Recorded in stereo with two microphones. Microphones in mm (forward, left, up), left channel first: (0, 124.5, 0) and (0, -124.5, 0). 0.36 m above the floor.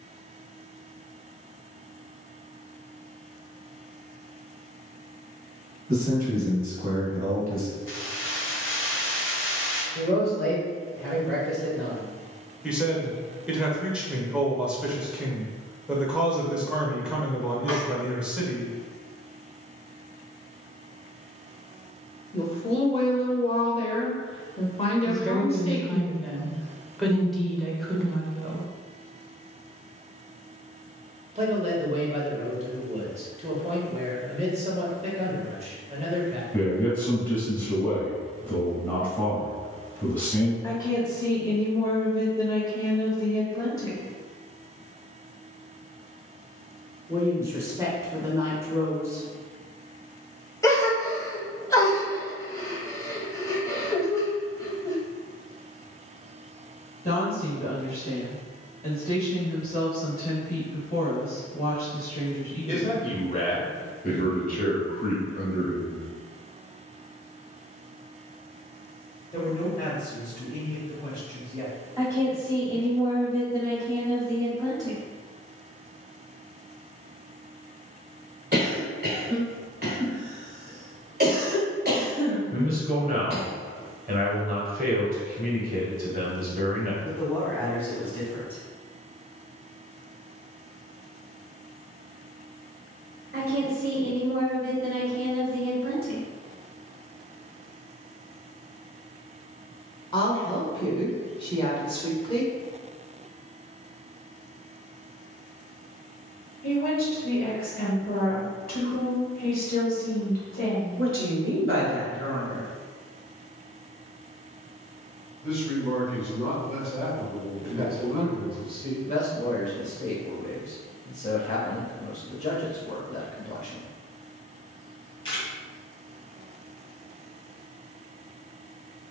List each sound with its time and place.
5.9 s a man speaking: 35° right (ahead or behind), 1.9 m
7.9 s keys jangling: 60° left (ahead or behind), 0.9 m
9.9 s a man speaking: centre (ahead or behind), 1.2 m
12.6 s a man speaking: 5° right (ahead or behind), 0.9 m
17.7 s a snare drum: 65° right (ahead or behind), 1.7 m
22.3 s a woman speaking: 25° left (ahead or behind), 0.9 m
25.1 s a woman speaking: centre (ahead or behind), 0.9 m
31.4 s a man speaking: 25° right (ahead or behind), 1.1 m
36.5 s a man speaking: 5° left (ahead or behind), 2.0 m
40.6 s a woman speaking: 15° left (ahead or behind), 1.0 m
47.1 s a woman speaking: 10° right (ahead or behind), 0.9 m
50.6 s a gasp: 15° left (ahead or behind), 0.8 m
57.0 s a woman speaking: 35° left (ahead or behind), 2.0 m
62.7 s a man speaking: 25° left (ahead or behind), 1.2 m
64.0 s a man speaking: 35° left (ahead or behind), 1.5 m
69.3 s a man speaking: 20° left (ahead or behind), 1.3 m
72.0 s a woman speaking: 15° right (ahead or behind), 1.9 m
78.5 s a cough: 40° right (ahead or behind), 1.6 m
82.5 s a man speaking: 35° right (ahead or behind), 1.4 m
87.0 s a man speaking: 5° left (ahead or behind), 1.9 m
93.3 s a woman speaking: 35° right (ahead or behind), 1.7 m
100.1 s a woman speaking: 20° left (ahead or behind), 1.1 m
106.6 s a woman speaking: 35° left (ahead or behind), 1.6 m
111.0 s a woman speaking: 55° right (ahead or behind), 1.8 m
115.4 s a man speaking: centre (ahead or behind), 1.4 m
117.6 s a man speaking: 20° right (ahead or behind), 1.0 m
119.0 s a man speaking: 30° left (ahead or behind), 1.1 m
125.2 s a camera shutter: 20° left (ahead or behind), 1.4 m